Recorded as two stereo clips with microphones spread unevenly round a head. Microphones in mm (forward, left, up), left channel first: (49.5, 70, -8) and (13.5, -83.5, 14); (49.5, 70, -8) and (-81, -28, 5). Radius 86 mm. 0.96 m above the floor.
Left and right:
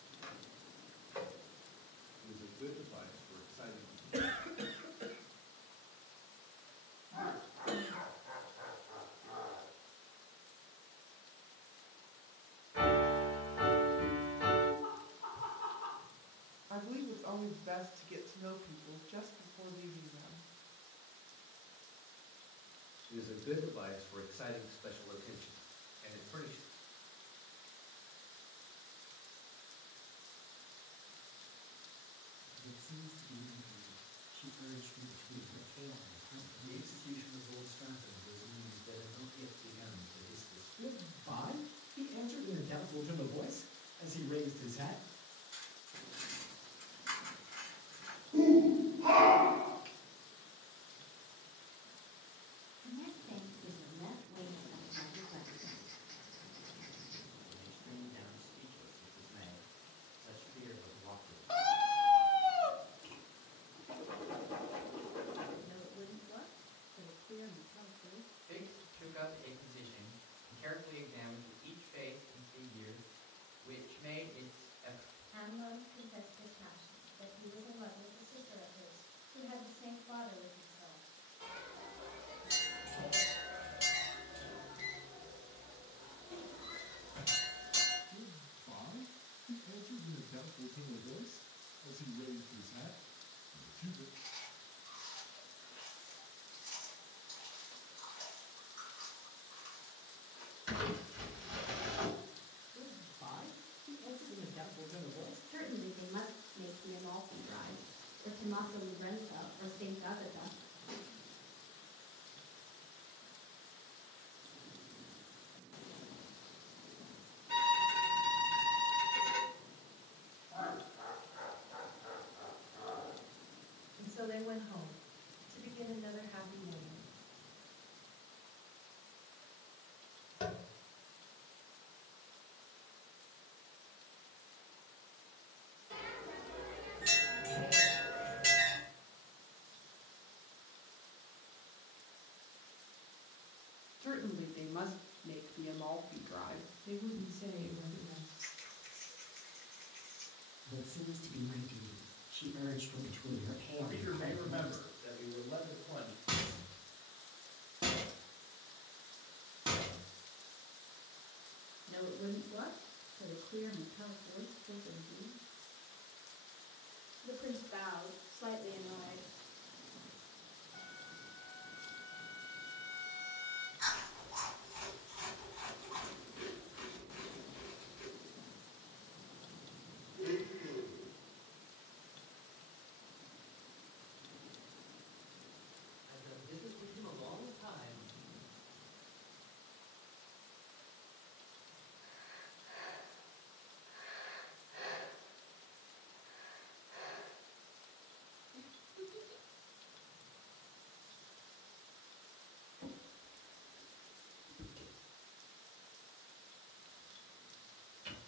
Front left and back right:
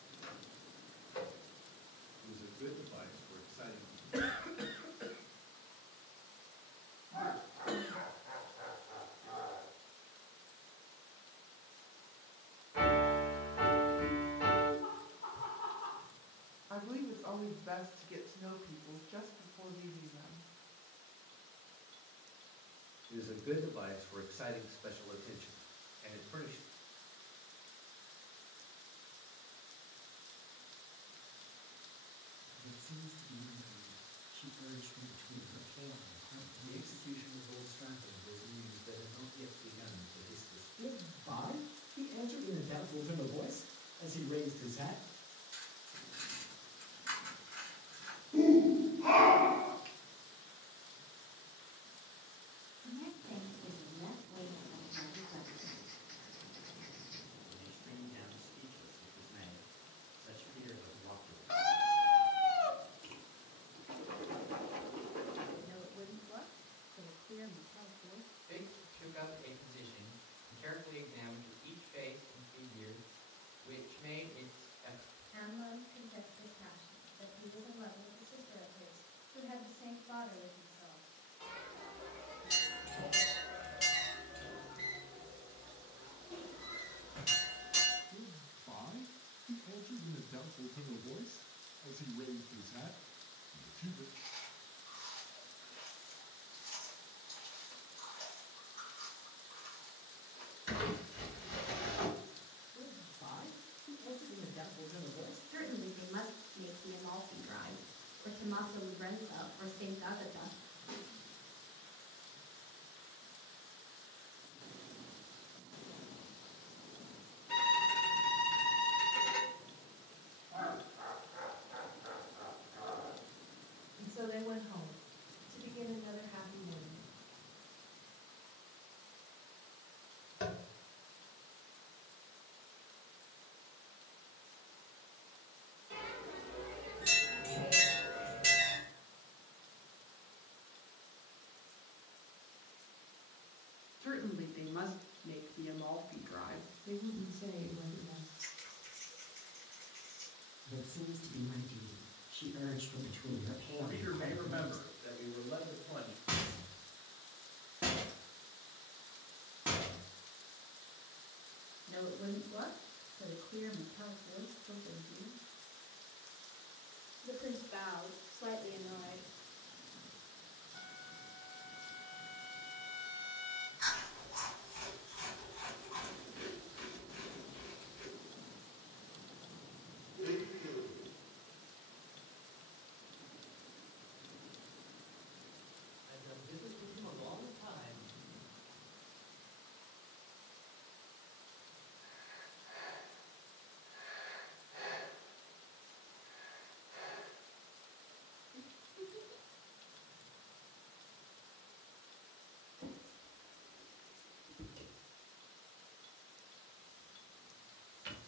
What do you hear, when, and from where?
0.2 s a microwave: 30° right, 0.8 m
2.2 s a man speaking: 165° right, 0.8 m
4.1 s a cough: 55° right, 0.5 m
7.1 s laughter: 125° right, 0.6 m
12.7 s a piano: 105° right, 1.7 m
14.8 s laughter: 110° right, 2.0 m
16.7 s a woman speaking: 65° right, 0.5 m
23.1 s a man speaking: 140° left, 0.8 m
32.6 s a woman speaking: 130° right, 0.5 m
36.6 s a man speaking: 115° left, 0.8 m
40.8 s a man speaking: 105° right, 1.0 m
45.5 s cutlery clinking: 105° right, 1.8 m
48.3 s a shout: 45° right, 1.0 m
49.9 s a finger snap: 120° right, 0.8 m
52.8 s a woman speaking: 50° right, 0.8 m
54.7 s scissors: 110° right, 1.3 m
57.5 s a man speaking: 175° left, 1.3 m
61.5 s a scream: 25° left, 0.6 m
63.0 s a whoosh: straight behind, 0.6 m
65.6 s a woman speaking: 145° left, 0.7 m
68.5 s a man speaking: 60° right, 1.7 m
75.3 s a woman speaking: 45° right, 1.2 m
81.4 s a bell: 50° right, 1.4 m
88.1 s a man speaking: 120° left, 0.6 m
94.1 s chewing: 85° right, 1.6 m
100.7 s crumpling: 110° right, 1.9 m
102.7 s a man speaking: 25° right, 0.6 m
105.5 s a woman speaking: 155° right, 0.9 m
110.9 s a snare drum: 110° right, 1.2 m
117.5 s a violin: 50° right, 1.6 m
120.5 s laughter: 175° left, 1.1 m
124.0 s a woman speaking: 75° right, 1.5 m
130.4 s tapping: 20° left, 0.6 m
135.9 s a bell: 115° right, 1.4 m
144.0 s a woman speaking: 25° left, 0.7 m
146.8 s a woman speaking: 60° right, 1.4 m
148.2 s scissors: 110° right, 1.7 m
150.7 s a woman speaking: 65° right, 1.4 m
153.8 s a man speaking: 140° right, 1.3 m
156.3 s a rattle: 75° right, 0.5 m
161.9 s a woman speaking: 135° right, 0.7 m
167.2 s a woman speaking: 105° right, 1.4 m
170.7 s a trumpet: 10° left, 0.5 m
173.8 s chewing: 115° right, 1.8 m
180.2 s a blender: 120° right, 1.1 m
186.1 s a man speaking: 100° right, 1.6 m
192.0 s breathing: 100° right, 1.5 m
198.5 s a giggle: 90° right, 1.6 m
202.8 s a drawer: 90° right, 1.2 m
204.8 s a drawer: 160° right, 0.6 m